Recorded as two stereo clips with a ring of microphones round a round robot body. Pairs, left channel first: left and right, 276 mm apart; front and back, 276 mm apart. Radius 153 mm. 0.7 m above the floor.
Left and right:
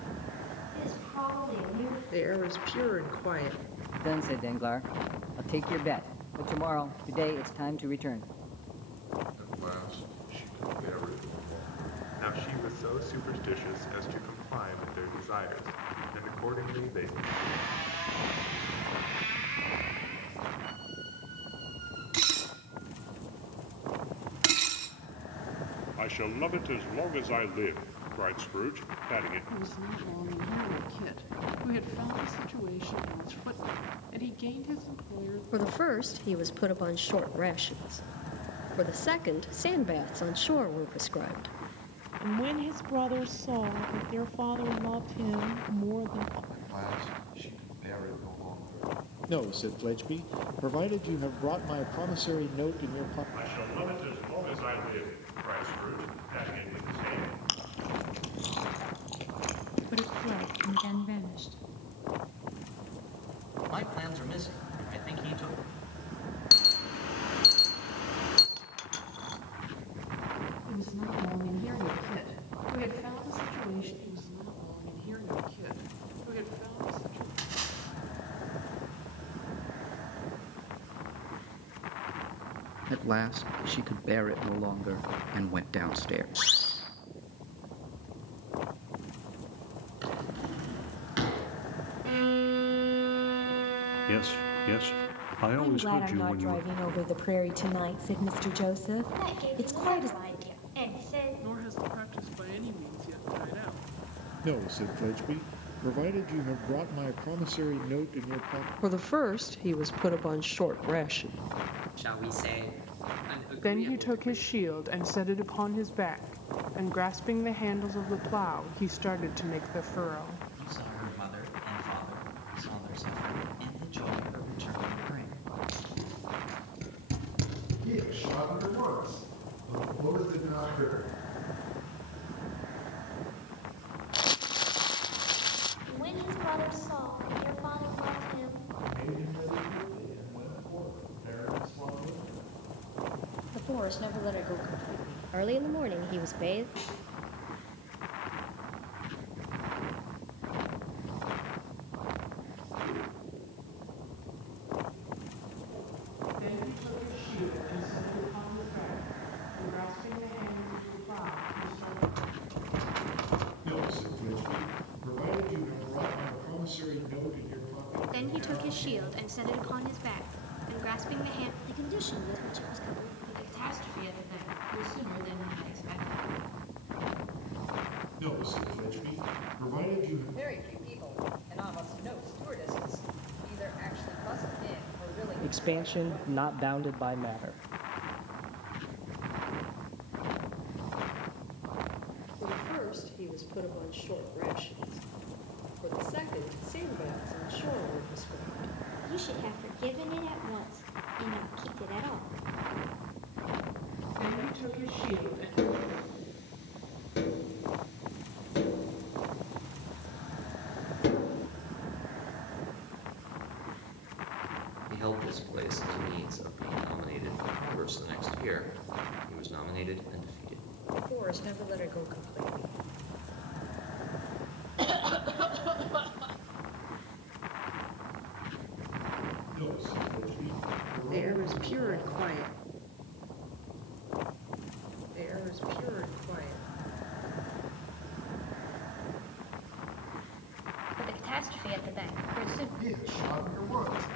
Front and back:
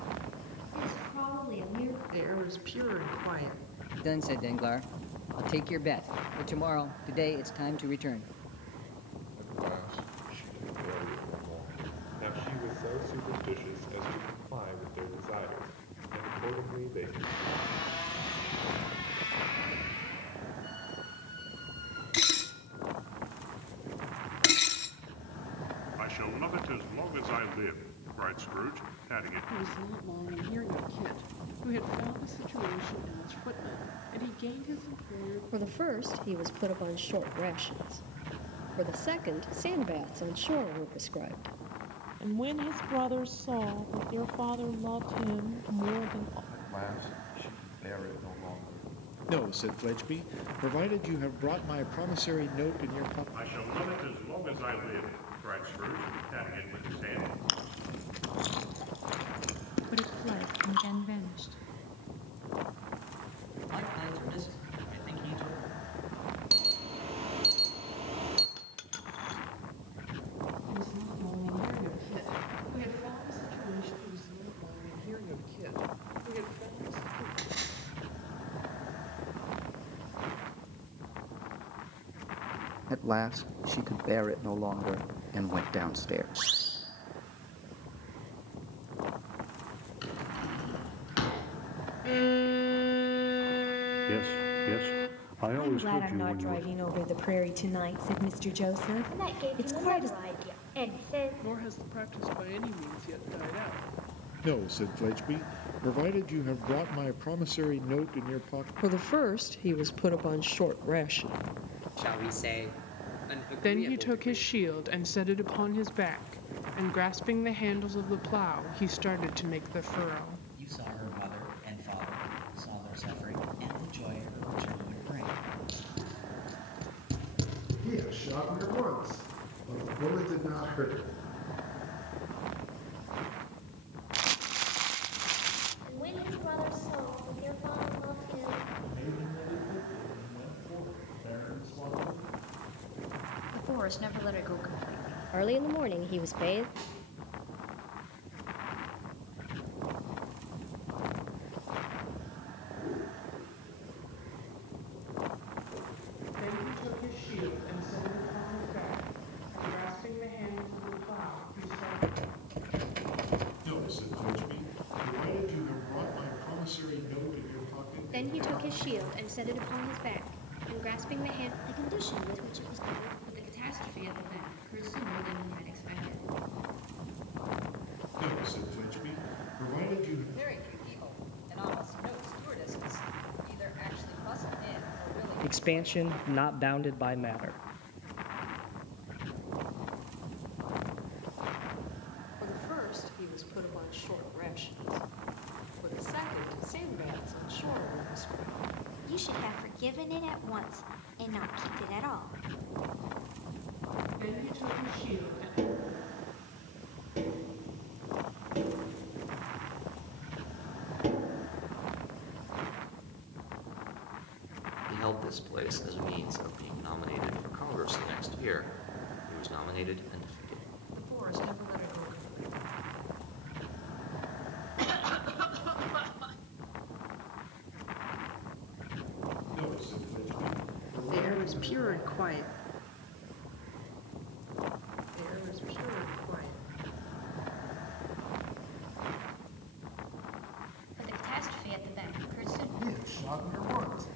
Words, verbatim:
It is probably a mere... The air is pure and quiet. Then, said Dengar, I'll take your bet. But tomorrow, today, it's time to return. At last, she told everyone wanted. Now she was so superstitious as to comply with their desires, and accordingly they consented. I shall love it as long as I live, cried Scrooge, patting it. It was not long in hearing of Kit, who had found the situation and was footman, and he gained his employer. For the first, he was put upon short rations. For the second, sand baths on shore were prescribed. And when his brothers saw that their father loved him more than all... At last, she could bear it no longer. No, said Fledgeby, provided you have brought my promissory note in your pocket. I shall love it as long as I live, cried Scrooge, patting it with his hand. But it fled and again vanished. My plans are missing. I think he took them. It was not long in hearing of Kit, who had found the situation. It was not long in hearing of Kit, who had found the situation. At last, she could bear it no longer and went downstairs. Yes, yes. I I'm glad I'm not driving you... over the prairie tonight, said Mister Joseph. That gave it's you quite a idea. And so... Nor has the practice by any means yet died out. No, said Fledgeby, provided you have brought my promissory note in your pocket. For the first, he was put upon short ration. Shall we say, an agreeable Then he took degree. his shield and set it upon his back, and grasping the handles of the plough, he started to make the furrow. You saw her mother and father, saw their suffering, and the joy her return would bring. He had shot her once, but the bullet did not hurt. And when his brothers saw that their father loved him, they made him ready quickly and went forth, bearing Swat with them. The forest never let it go completely. Early in the morning, he was bathed. Then he took his shield and set it upon his back, and grasping the handles of the plough, he started. No, said Fledgeby, provided you have brought my promissory note in your pocket. Then he took his shield and set it upon his back, and grasping the hand... The condition with which it was coupled. But the catastrophe of the matter occurred sooner than he had expected. No, said Fledgeby, provided you have... Very few people, and almost no stewardesses, either actually bustled in or really... Expansion not bounded by matter. For the first, he was put upon short rations. For the second, sand baths on shore were prescribed. You should have forgiven it at once and not kicked it at all. Then he took his shield and... He held this place as a means of being nominated for Congress the next year. He was nominated and defeated. The forest never let it go completely. No, said Fledgeby. The air is pure and quiet. The air is pure and quiet. But the catastrophe at the bank occurred soon. He had shot her once.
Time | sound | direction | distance
0.7 | a woman speaking | 60° right | 8 m
2.1 | a woman speaking | 135° left | 2 m
4.0 | a man speaking | 15° left | 0.5 m
9.4 | a man speaking | 120° right | 3.5 m
12.2 | a man speaking | 115° left | 3 m
17.2 | a squeak | 75° right | 5.5 m
22.1 | dishes clattering | 50° right | 1.1 m
26.0 | a man speaking | 155° left | 1.6 m
29.5 | a woman speaking | 55° left | 1.4 m
35.5 | a woman speaking | 125° left | 0.8 m
42.2 | a woman speaking | 130° right | 0.9 m
46.5 | a man speaking | 85° right | 4 m
49.3 | a man speaking | 25° left | 1.0 m
53.3 | a man speaking | 95° right | 8.5 m
57.5 | chewing | 30° left | 1.4 m
59.9 | a woman speaking | 45° left | 0.8 m
63.7 | a man speaking | straight behind | 6.5 m
66.5 | an alarm | 115° left | 1.9 m
68.6 | a dropped coin | 55° left | 1.1 m
70.7 | a woman speaking | 175° left | 5.5 m
74.0 | a woman speaking | 125° right | 2.5 m
77.4 | a splash | 130° right | 2.5 m
82.9 | a man speaking | 105° right | 0.7 m
86.3 | a siren | 130° left | 6 m
90.0 | a drawer | 35° right | 6 m
92.0 | a violin | 55° right | 1.3 m
94.1 | a man speaking | 95° left | 1.1 m
95.6 | a woman speaking | 40° left | 1.2 m
99.1 | a woman speaking | 95° right | 3 m
101.4 | a woman speaking | 50° right | 1.3 m
104.4 | a man speaking | 45° right | 0.7 m
108.8 | a woman speaking | straight ahead | 0.5 m
112.0 | a man speaking | 55° right | 2.5 m
113.6 | a woman speaking | 15° left | 0.6 m
120.6 | a man speaking | 120° right | 4.5 m
125.7 | tape being pulled | 105° right | 7 m
127.8 | a man speaking | 90° right | 9 m
134.1 | crumpling | 165° left | 0.5 m
135.8 | a woman speaking | 65° left | 4.5 m
138.8 | a man speaking | 70° right | 5.5 m
143.5 | a woman speaking | 20° left | 2.0 m
145.3 | a woman speaking | 45° right | 0.6 m
146.8 | a snare drum | 160° left | 5 m
152.8 | scissors | 105° right | 7.5 m
156.4 | a woman speaking | 55° right | 5 m
162.0 | a rattle | 120° right | 0.9 m
163.6 | a man speaking | 35° right | 7.5 m
168.1 | a woman speaking | 120° right | 1.9 m
171.6 | a woman speaking | 50° left | 1.8 m
173.3 | a woman speaking | 125° right | 5.5 m
178.2 | a man speaking | 50° right | 6 m
180.3 | a woman speaking | straight ahead | 4 m
185.4 | a man speaking | 30° right | 0.5 m
192.4 | a woman speaking | 25° left | 3 m
199.1 | a woman speaking | 20° right | 1.9 m
204.2 | a woman speaking | 155° right | 6 m
205.6 | tapping | 125° left | 1.0 m
214.9 | a man speaking | 35° right | 2.5 m
220.9 | a woman speaking | 145° left | 3.5 m
224.8 | a cough | 160° right | 1.1 m
229.5 | a man speaking | 50° right | 8.5 m
231.1 | a woman speaking | 35° right | 2 m
235.1 | a woman speaking | 140° right | 3.5 m
241.0 | a woman speaking | 175° right | 3.5 m
242.8 | a man speaking | 100° right | 4.5 m